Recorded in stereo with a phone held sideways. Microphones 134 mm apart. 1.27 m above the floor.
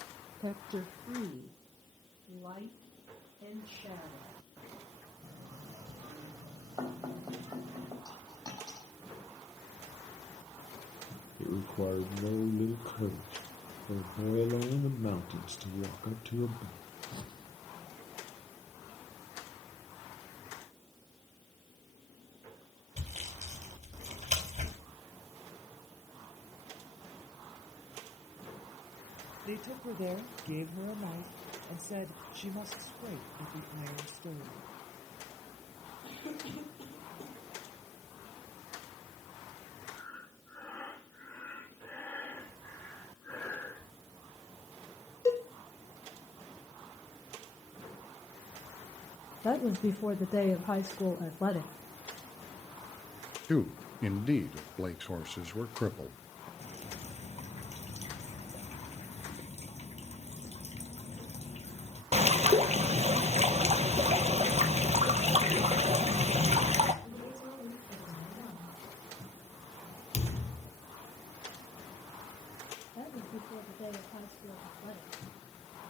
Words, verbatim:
Chapter three, Light and Shadow. It required no little courage for a boy alone in the mountains to walk up to a book. They took her there, gave her a knife, and said she must scrape at the iron stove. That was before the day of high school athletics. Two, indeed, Blake's horses were crippled. That was before the day of high school athletics.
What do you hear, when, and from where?
0.4 s a woman speaking: 35° right (ahead or behind), 0.6 m; by 4.5 s 40° right (ahead or behind), 2.5 m
5.2 s knocking: 30° right (ahead or behind), 4 m
8.1 s a dropped coin: 30° left (ahead or behind), 7 m
11.4 s a man speaking: 70° left (ahead or behind), 0.9 m
17.0 s a whoosh: 40° left (ahead or behind), 2 m
23.0 s sawing: 75° right (ahead or behind), 3.5 m
29.4 s a woman speaking: 75° right (ahead or behind), 0.9 m
36.0 s a cough: 50° left (ahead or behind), 4.5 m
40.0 s breathing: 15° left (ahead or behind), 1.5 m
45.2 s a cowbell: 25° left (ahead or behind), 2.5 m
49.4 s a woman speaking: 20° left (ahead or behind), 0.9 m
53.5 s a man speaking: centre (ahead or behind), 0.6 m
56.6 s dripping: 60° left (ahead or behind), 1.9 m
62.1 s a bird: 60° right (ahead or behind), 1.5 m
67.0 s a woman speaking: 30° left (ahead or behind), 7 m
70.1 s a thud: 60° left (ahead or behind), 1.3 m
73.0 s a woman speaking: 55° left (ahead or behind), 2 m